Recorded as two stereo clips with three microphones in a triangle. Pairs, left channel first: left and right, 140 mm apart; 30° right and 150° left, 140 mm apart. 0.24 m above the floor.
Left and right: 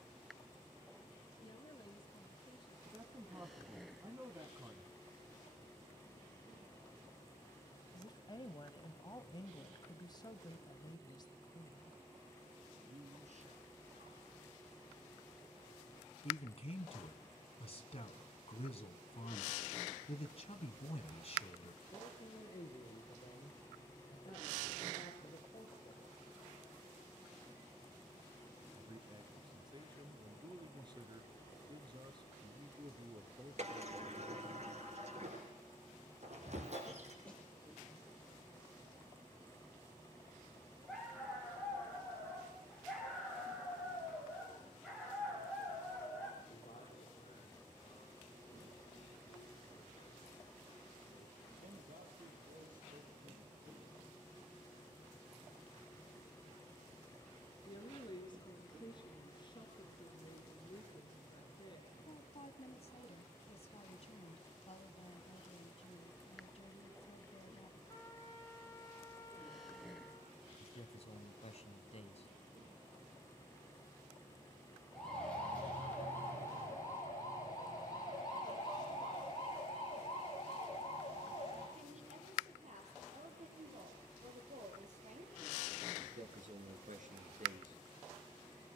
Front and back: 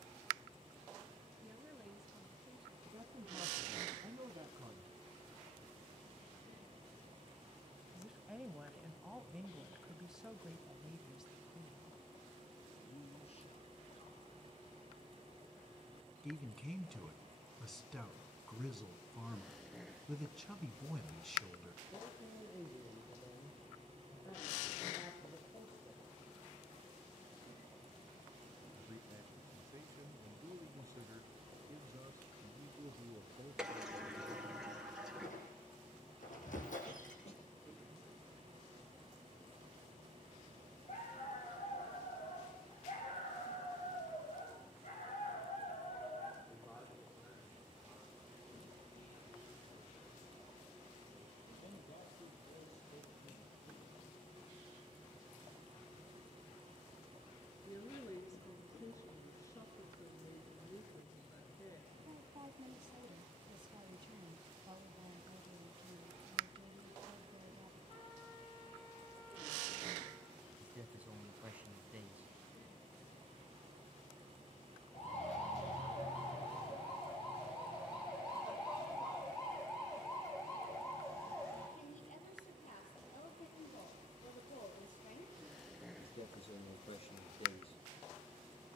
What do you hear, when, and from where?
1.4 s a woman speaking: 65° left, 1.3 m
2.9 s a man speaking: 150° right, 1.9 m
7.9 s a woman speaking: 70° left, 1.1 m
12.8 s a man speaking: 65° right, 3.5 m
16.2 s a man speaking: 60° left, 3 m
21.9 s a man speaking: 40° left, 5.5 m
28.8 s a man speaking: 145° right, 3 m
33.6 s a sliding door: 125° right, 4 m
35.2 s a squeak: 55° right, 6.5 m
37.2 s a snare drum: 10° left, 6 m
40.9 s a dog barking: straight ahead, 8 m
46.4 s a man speaking: 45° left, 8.5 m
51.6 s a man speaking: 70° right, 6 m
57.6 s a woman speaking: 35° left, 3.5 m
62.0 s a woman speaking: 110° left, 1.8 m
67.9 s a trumpet: 20° left, 6.5 m
70.6 s a man speaking: 75° left, 1.6 m
74.9 s a siren: 5° left, 9.5 m; by 81.7 s 45° left, 16 m
81.8 s a woman speaking: 55° right, 7 m
86.0 s a man speaking: 70° right, 3.5 m